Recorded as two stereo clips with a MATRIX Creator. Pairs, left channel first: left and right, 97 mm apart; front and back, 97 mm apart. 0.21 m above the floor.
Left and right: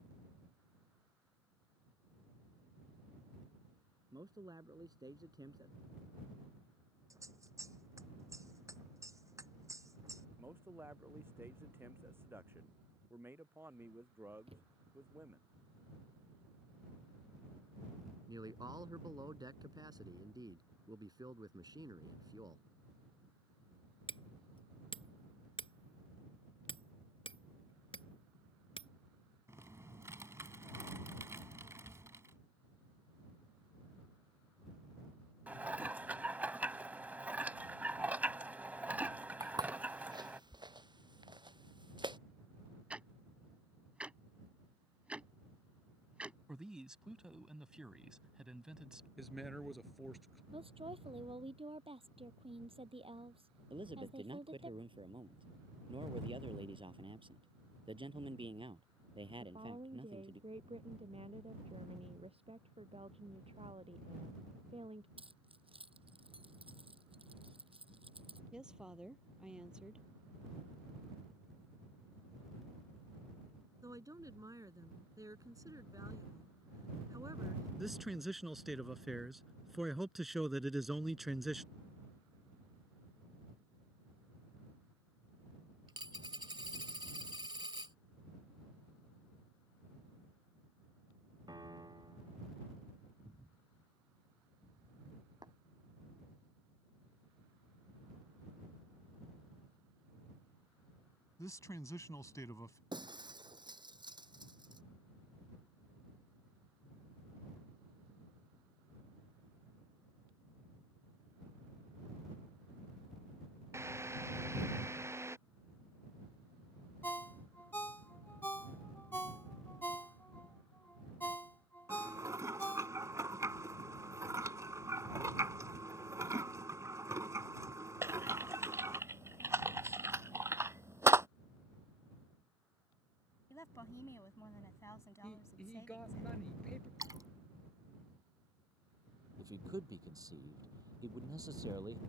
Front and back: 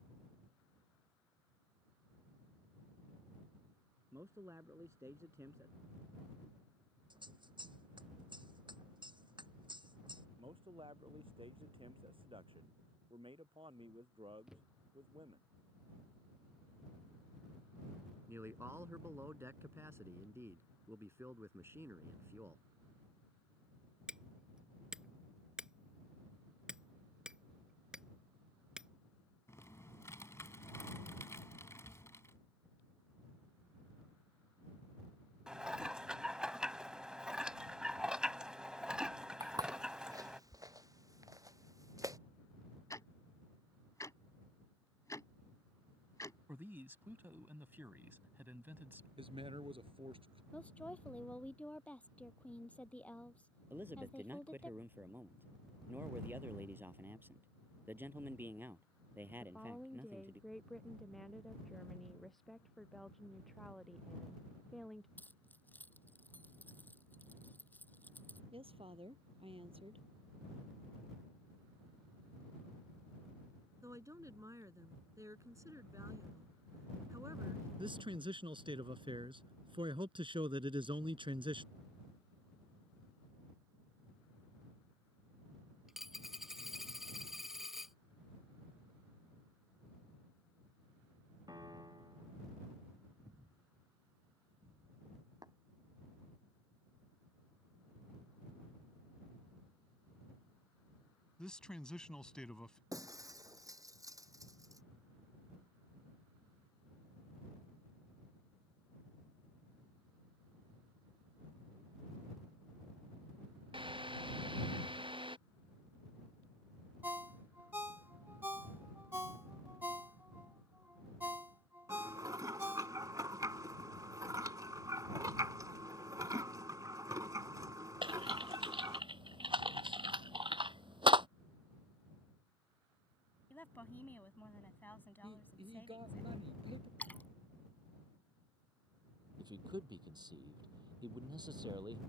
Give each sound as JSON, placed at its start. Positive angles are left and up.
{"t": 4.1, "sound": "a man speaking", "azimuth_deg": -125}
{"t": 7.1, "sound": "scissors", "azimuth_deg": -145}
{"t": 10.4, "sound": "a man speaking", "azimuth_deg": -155}
{"t": 14.5, "sound": "a thud", "azimuth_deg": -100}
{"t": 18.3, "sound": "a man speaking", "azimuth_deg": -125}
{"t": 24.1, "sound": "hammering", "azimuth_deg": 100}
{"t": 29.5, "sound": "typing on a keyboard", "azimuth_deg": -45}
{"t": 35.5, "sound": "dishes clattering", "azimuth_deg": -115}
{"t": 39.4, "sound": "footsteps", "azimuth_deg": -135}
{"t": 42.9, "sound": "ticking", "azimuth_deg": -20}
{"t": 46.5, "sound": "a man speaking", "azimuth_deg": -160}
{"t": 49.2, "sound": "a man speaking", "azimuth_deg": 180}
{"t": 50.5, "sound": "a woman speaking", "azimuth_deg": -75}
{"t": 53.7, "sound": "a man speaking", "azimuth_deg": -115}
{"t": 59.4, "sound": "a woman speaking", "azimuth_deg": -90}
{"t": 65.2, "sound": "keys jangling", "azimuth_deg": -70}
{"t": 68.5, "sound": "a woman speaking", "azimuth_deg": -170}
{"t": 73.8, "sound": "a woman speaking", "azimuth_deg": -135}
{"t": 77.8, "sound": "a man speaking", "azimuth_deg": 180}
{"t": 85.9, "sound": "a dropped coin", "azimuth_deg": -95}
{"t": 91.5, "sound": "a piano", "azimuth_deg": -135}
{"t": 93.2, "sound": "breathing", "azimuth_deg": 130}
{"t": 95.4, "sound": "tapping", "azimuth_deg": -135}
{"t": 101.4, "sound": "a man speaking", "azimuth_deg": 75}
{"t": 102.9, "sound": "breaking glass", "azimuth_deg": -130}
{"t": 113.7, "sound": "a drill", "azimuth_deg": -150}
{"t": 117.0, "sound": "a ringtone", "azimuth_deg": 135}
{"t": 121.9, "sound": "dishes clattering", "azimuth_deg": -140}
{"t": 128.0, "sound": "typing on a keyboard", "azimuth_deg": -150}
{"t": 133.5, "sound": "a woman speaking", "azimuth_deg": 55}
{"t": 135.2, "sound": "a man speaking", "azimuth_deg": 170}
{"t": 137.0, "sound": "a splash", "azimuth_deg": -65}
{"t": 139.4, "sound": "a man speaking", "azimuth_deg": -140}